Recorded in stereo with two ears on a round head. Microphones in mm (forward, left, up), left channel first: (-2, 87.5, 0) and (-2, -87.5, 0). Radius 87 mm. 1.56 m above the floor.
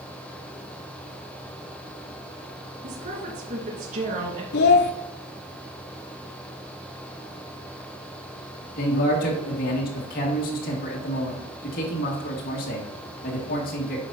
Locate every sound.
2.8 s a woman speaking: 45° right (ahead or behind), 2.5 m
4.5 s a child speaking: 55° left (ahead or behind), 0.6 m
8.8 s a man speaking: 50° left (ahead or behind), 2.5 m